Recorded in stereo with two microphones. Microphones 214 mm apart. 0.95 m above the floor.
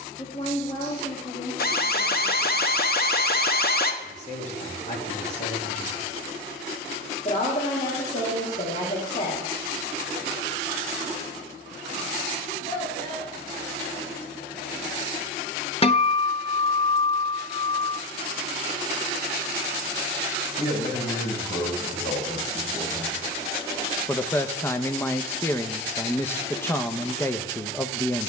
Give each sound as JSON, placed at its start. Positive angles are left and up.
{"t": 0.2, "sound": "a woman speaking", "side_deg": 30, "distance_m": 2.0}
{"t": 1.6, "sound": "an alarm", "side_deg": 45, "distance_m": 0.8}
{"t": 4.0, "sound": "a man speaking", "side_deg": 35, "distance_m": 2.0}
{"t": 7.2, "sound": "a woman speaking", "side_deg": 30, "distance_m": 2.0}
{"t": 12.4, "sound": "a child speaking", "side_deg": 20, "distance_m": 5.5}
{"t": 15.8, "sound": "a guitar", "side_deg": 25, "distance_m": 0.8}
{"t": 20.6, "sound": "a man speaking", "side_deg": 45, "distance_m": 5.0}
{"t": 24.1, "sound": "a man speaking", "side_deg": 10, "distance_m": 0.6}